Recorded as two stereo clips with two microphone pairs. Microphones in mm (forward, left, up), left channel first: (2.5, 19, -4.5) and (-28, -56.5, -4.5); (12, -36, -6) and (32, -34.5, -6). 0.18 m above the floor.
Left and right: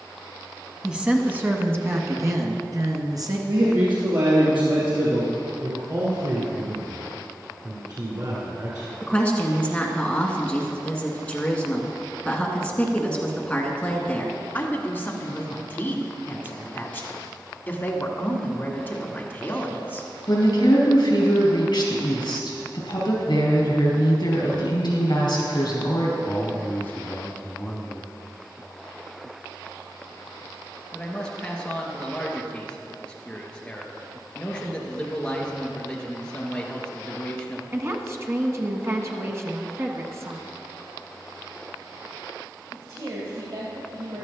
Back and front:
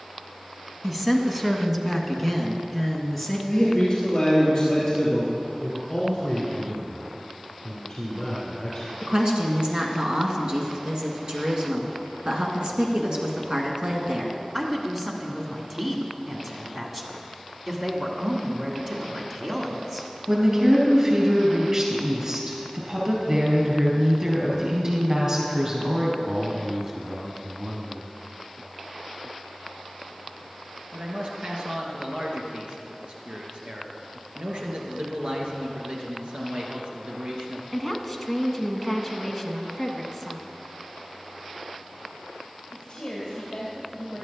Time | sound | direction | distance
0.8 | a woman speaking | 55° right | 1.0 m
3.5 | a man speaking | 100° right | 3 m
5.6 | a man speaking | 125° right | 2.5 m
9.0 | a woman speaking | 5° right | 2 m
14.5 | a woman speaking | 30° left | 1.7 m
20.3 | a woman speaking | 55° left | 3.5 m
26.3 | a man speaking | 20° left | 1.3 m
30.9 | a man speaking | 10° right | 2.5 m
37.7 | a woman speaking | 85° right | 1.4 m
42.7 | a woman speaking | 130° right | 3 m